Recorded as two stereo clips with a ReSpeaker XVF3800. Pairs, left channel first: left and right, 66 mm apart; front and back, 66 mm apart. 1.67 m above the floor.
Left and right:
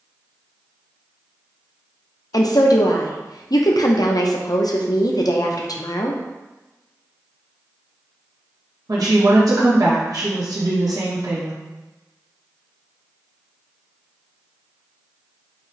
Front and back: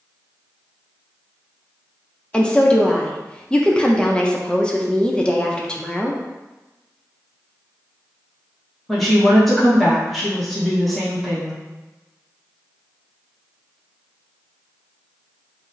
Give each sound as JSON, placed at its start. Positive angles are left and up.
{"t": 2.3, "sound": "a woman speaking", "azimuth_deg": 75, "distance_m": 0.6}
{"t": 8.9, "sound": "a woman speaking", "azimuth_deg": -85, "distance_m": 0.9}